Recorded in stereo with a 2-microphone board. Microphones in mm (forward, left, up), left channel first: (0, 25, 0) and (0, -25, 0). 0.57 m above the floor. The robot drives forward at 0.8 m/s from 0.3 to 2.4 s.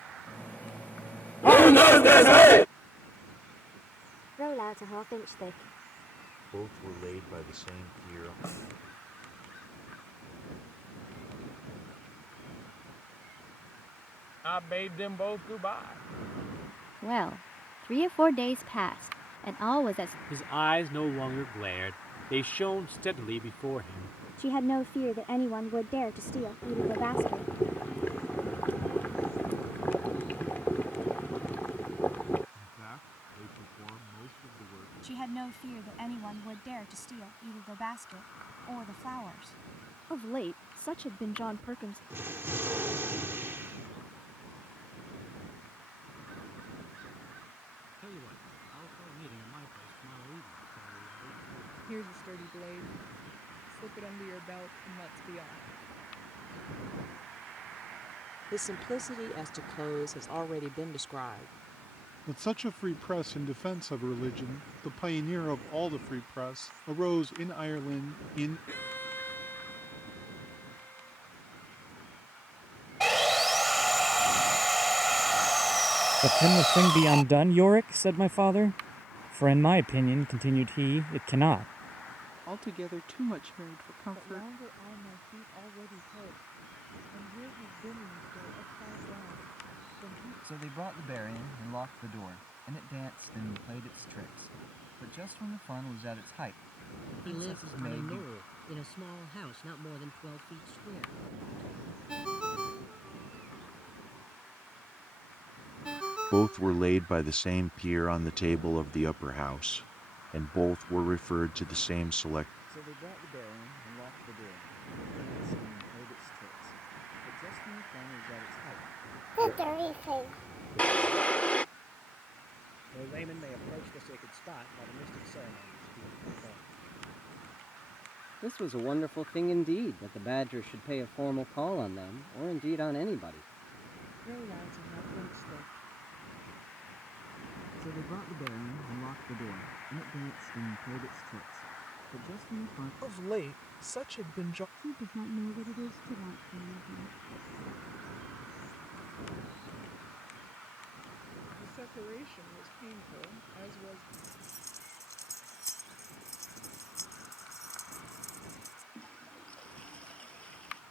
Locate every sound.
1.4 s a shout: 40° left (ahead or behind); by 2.6 s 50° left (ahead or behind)
4.4 s a woman speaking: 65° left (ahead or behind)
6.5 s a man speaking: 20° right (ahead or behind)
8.4 s a snare drum: 70° left (ahead or behind)
14.4 s a woman speaking: 35° left (ahead or behind)
17.0 s a woman speaking: 25° left (ahead or behind)
20.3 s a man speaking: 35° left (ahead or behind)
24.4 s a woman speaking: 50° left (ahead or behind)
26.6 s boiling: 40° left (ahead or behind)
32.5 s a man speaking: 15° left (ahead or behind)
35.0 s a woman speaking: centre (ahead or behind)
40.1 s a woman speaking: 25° left (ahead or behind)
42.1 s an explosion: 50° right (ahead or behind)
48.0 s a man speaking: 25° right (ahead or behind)
51.9 s a woman speaking: 5° right (ahead or behind)
58.5 s a woman speaking: 5° left (ahead or behind)
62.3 s a man speaking: 15° left (ahead or behind)
68.7 s a violin: 45° left (ahead or behind)
73.0 s sawing: centre (ahead or behind)
76.2 s a man speaking: 55° right (ahead or behind)
82.5 s a woman speaking: 20° right (ahead or behind)
84.2 s a woman speaking: 80° right
90.4 s a man speaking: 35° right (ahead or behind)
97.2 s a man speaking: 15° left (ahead or behind)
102.1 s a ringtone: 20° right (ahead or behind)
106.3 s a man speaking: 20° left (ahead or behind)
112.7 s a man speaking: 80° right
119.3 s a child speaking: 30° right (ahead or behind)
120.8 s a drawer: 25° left (ahead or behind)
122.9 s a man speaking: 15° left (ahead or behind)
128.4 s a man speaking: 30° left (ahead or behind)
134.2 s a woman speaking: 65° right (ahead or behind)
137.8 s a man speaking: 80° left
143.0 s a woman speaking: 5° left (ahead or behind)
144.8 s a woman speaking: 80° right
151.6 s a woman speaking: 10° right (ahead or behind)
154.1 s keys jangling: 80° left
158.9 s a toilet flushing: 25° left (ahead or behind)